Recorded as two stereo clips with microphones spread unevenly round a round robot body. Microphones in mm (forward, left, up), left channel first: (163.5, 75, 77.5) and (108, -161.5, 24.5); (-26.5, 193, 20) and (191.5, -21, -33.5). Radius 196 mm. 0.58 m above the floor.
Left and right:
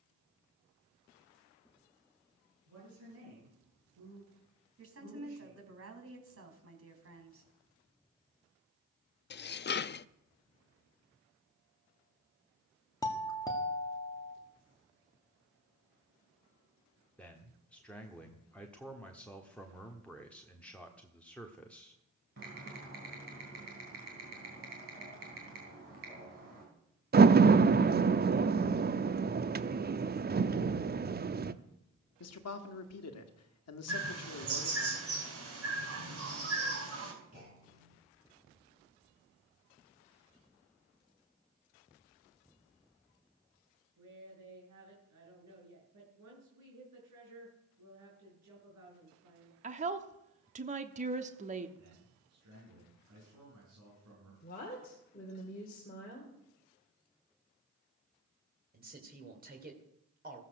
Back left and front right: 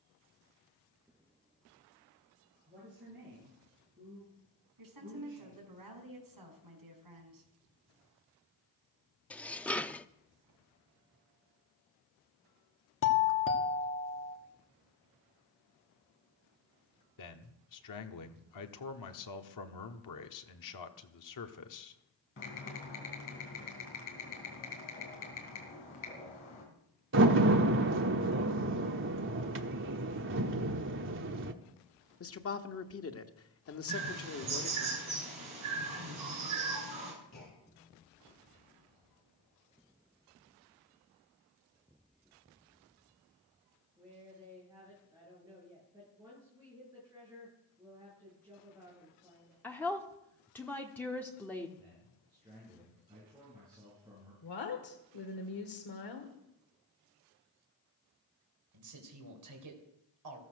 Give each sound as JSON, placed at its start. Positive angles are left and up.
{"t": 2.7, "sound": "a woman speaking", "azimuth_deg": -115, "distance_m": 8.5}
{"t": 4.8, "sound": "a woman speaking", "azimuth_deg": -80, "distance_m": 4.5}
{"t": 9.3, "sound": "dishes clattering", "azimuth_deg": 35, "distance_m": 0.5}
{"t": 13.0, "sound": "a doorbell", "azimuth_deg": 160, "distance_m": 1.6}
{"t": 17.2, "sound": "a man speaking", "azimuth_deg": 170, "distance_m": 1.1}
{"t": 22.4, "sound": "typing on a keyboard", "azimuth_deg": -165, "distance_m": 3.0}
{"t": 27.1, "sound": "a door slam", "azimuth_deg": -80, "distance_m": 0.8}
{"t": 32.2, "sound": "a man speaking", "azimuth_deg": 90, "distance_m": 1.5}
{"t": 33.9, "sound": "a bird", "azimuth_deg": -90, "distance_m": 7.0}
{"t": 37.3, "sound": "a clunk", "azimuth_deg": -170, "distance_m": 6.0}
{"t": 44.0, "sound": "a woman speaking", "azimuth_deg": -130, "distance_m": 7.0}
{"t": 49.6, "sound": "a woman speaking", "azimuth_deg": -130, "distance_m": 1.1}
{"t": 51.8, "sound": "a man speaking", "azimuth_deg": -125, "distance_m": 7.0}
{"t": 54.4, "sound": "a woman speaking", "azimuth_deg": 145, "distance_m": 2.0}
{"t": 58.7, "sound": "a man speaking", "azimuth_deg": -60, "distance_m": 3.0}